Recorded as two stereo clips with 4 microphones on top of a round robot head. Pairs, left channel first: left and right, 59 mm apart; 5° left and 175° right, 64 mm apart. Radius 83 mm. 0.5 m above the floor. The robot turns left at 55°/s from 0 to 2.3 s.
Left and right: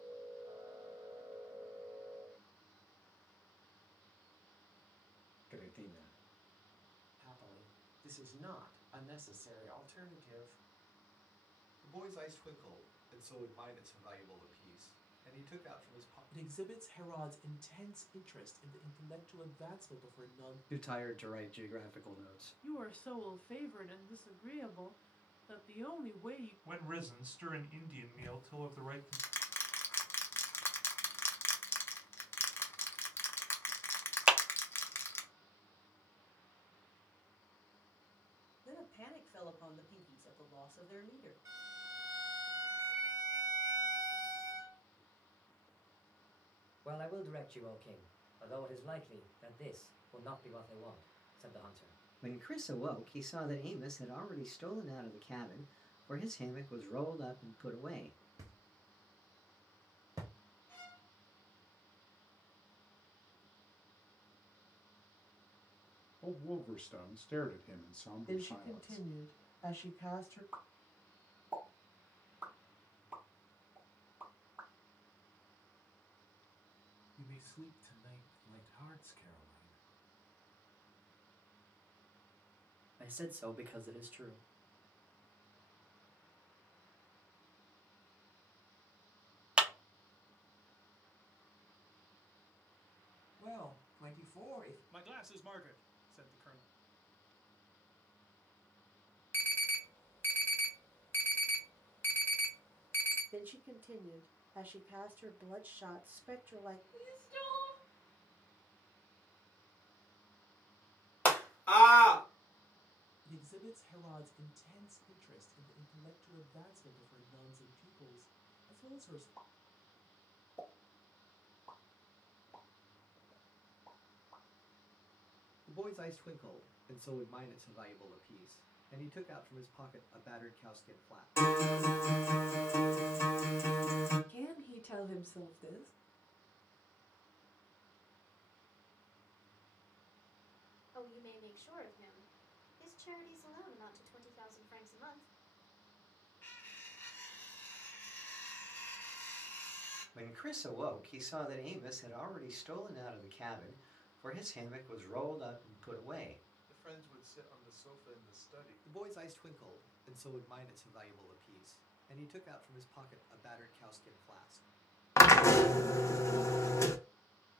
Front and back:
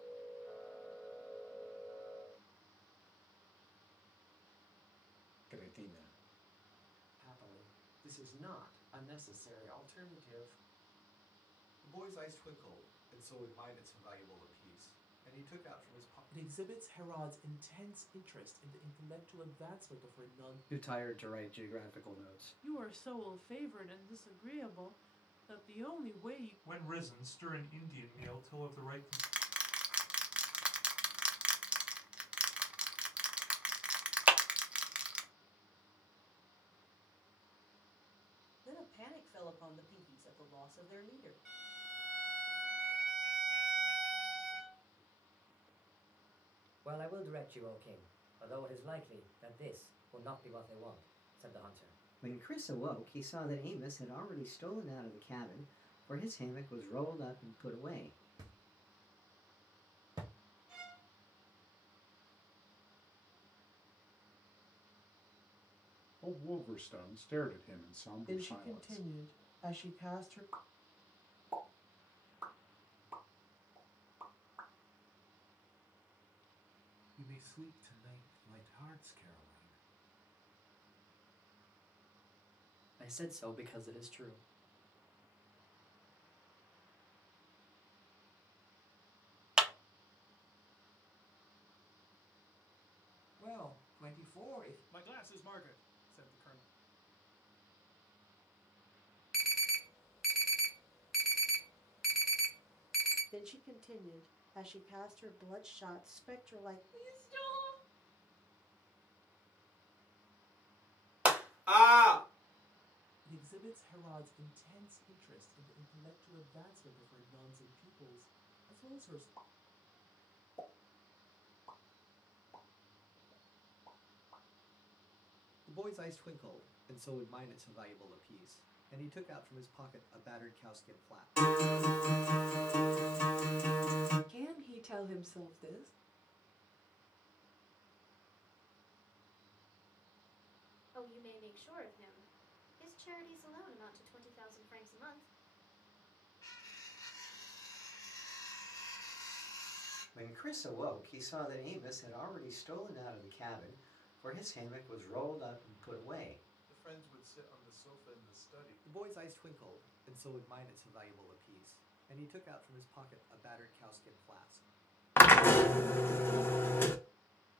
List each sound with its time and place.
5.5 s a man speaking: 95° left, 0.7 m
7.2 s a woman speaking: 125° right, 1.2 m
11.8 s a man speaking: 20° right, 1.5 m
16.3 s a woman speaking: 155° left, 1.0 m
20.7 s a man speaking: 35° left, 0.8 m
22.6 s a woman speaking: 65° left, 0.7 m
26.6 s a man speaking: 25° right, 1.4 m
28.2 s ticking: 120° left, 0.6 m
34.3 s a clap: 145° right, 0.5 m
38.6 s a woman speaking: 55° left, 1.3 m
41.5 s a violin: 90° right, 1.1 m
46.9 s a man speaking: 160° left, 1.0 m
52.2 s a man speaking: 15° left, 0.7 m
58.4 s a thud: 140° right, 0.7 m
60.7 s a violin: 110° left, 1.4 m
66.2 s a man speaking: 45° left, 0.8 m
68.3 s a woman speaking: 90° left, 1.6 m
70.5 s a pop: 135° right, 1.4 m
77.2 s a man speaking: 135° left, 1.5 m
83.0 s a man speaking: 100° right, 1.0 m
89.6 s a clap: 120° right, 0.7 m
93.4 s a woman speaking: 65° left, 1.7 m
94.9 s a man speaking: 10° right, 0.8 m
99.3 s an alarm: 100° left, 1.7 m
103.3 s a woman speaking: 105° right, 1.0 m
106.9 s crying: 60° left, 1.1 m
111.2 s a scream: 130° left, 1.6 m
113.2 s a woman speaking: 170° right, 1.2 m
119.4 s a pop: 30° left, 1.5 m
125.7 s a man speaking: 85° left, 0.7 m
131.4 s a guitar: 75° left, 1.7 m
134.3 s a woman speaking: 115° left, 1.1 m
140.9 s a woman speaking: 70° left, 1.3 m
146.4 s cutlery clinking: 35° left, 1.0 m
150.2 s a man speaking: 20° right, 1.3 m
156.7 s a man speaking: 30° right, 1.5 m
158.8 s a man speaking: 175° left, 0.7 m
165.2 s a drill: 60° left, 0.6 m